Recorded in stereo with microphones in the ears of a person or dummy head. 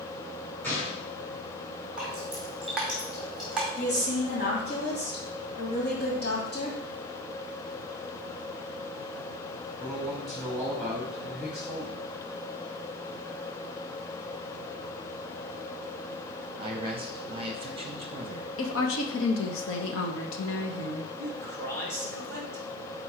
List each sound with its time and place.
0.6 s a gunshot: 10° left (ahead or behind), 4 m
2.0 s dripping: 5° right (ahead or behind), 1.8 m
3.8 s a woman speaking: 50° left (ahead or behind), 2.5 m
9.8 s a man speaking: 5° right (ahead or behind), 3.5 m
16.6 s a man speaking: 25° right (ahead or behind), 1.2 m
18.6 s a woman speaking: 65° left (ahead or behind), 1.1 m
21.2 s a man speaking: 10° left (ahead or behind), 1.6 m